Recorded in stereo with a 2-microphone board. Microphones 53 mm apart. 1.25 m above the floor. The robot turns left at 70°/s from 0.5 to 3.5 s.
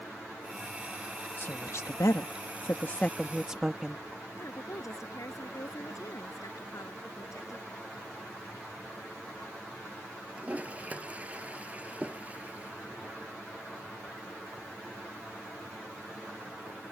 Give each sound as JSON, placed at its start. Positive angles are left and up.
{"t": 1.4, "sound": "a woman speaking", "azimuth_deg": 140}
{"t": 4.4, "sound": "a woman speaking", "side_deg": 80}
{"t": 10.4, "sound": "a toilet flushing", "side_deg": -25}